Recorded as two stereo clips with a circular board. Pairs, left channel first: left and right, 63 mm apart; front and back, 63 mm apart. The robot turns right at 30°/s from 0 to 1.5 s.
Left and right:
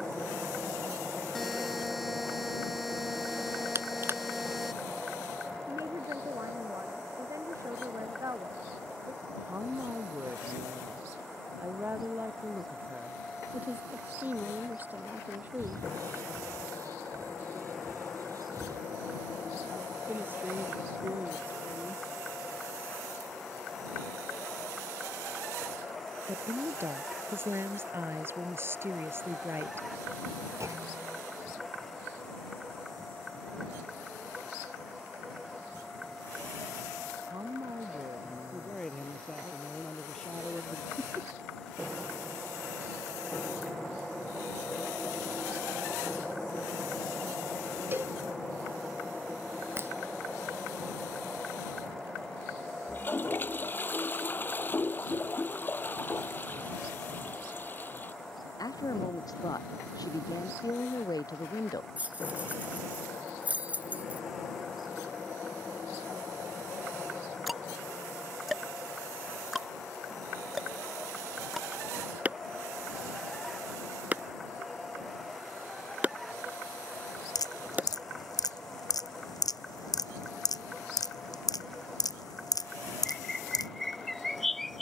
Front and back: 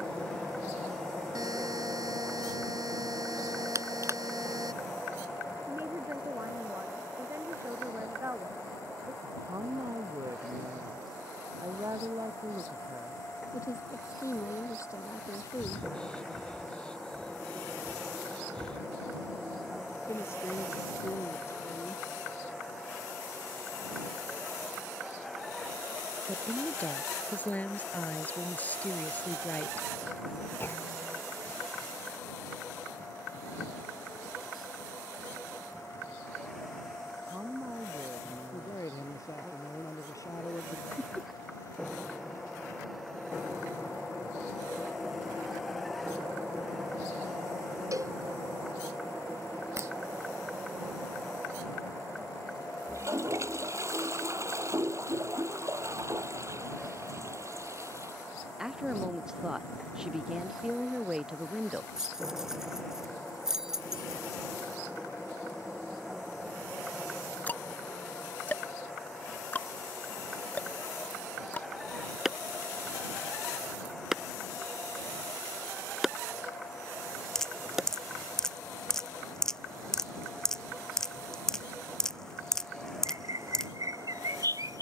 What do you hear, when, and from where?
1.4 s a buzzer: 175° left; by 4.7 s straight behind
3.8 s crushing: 140° right
5.7 s a woman speaking: 130° right
9.2 s a woman speaking: 150° right
13.5 s a woman speaking: 30° right
15.6 s breathing: 75° right
20.1 s a woman speaking: 40° right
26.3 s a woman speaking: 55° right
30.6 s a clunk: 55° right
37.0 s a woman speaking: 110° right
38.5 s a man speaking: 10° left
41.0 s laughter: 60° left
47.9 s a cowbell: 145° right
49.8 s a finger snap: 140° right
52.9 s a toilet flushing: 145° left
58.6 s a woman speaking: 100° left
62.0 s keys jangling: 110° right
67.5 s ticking: 5° right
72.2 s chopping: 105° right
77.3 s dripping: 80° left
83.0 s a bird: 175° left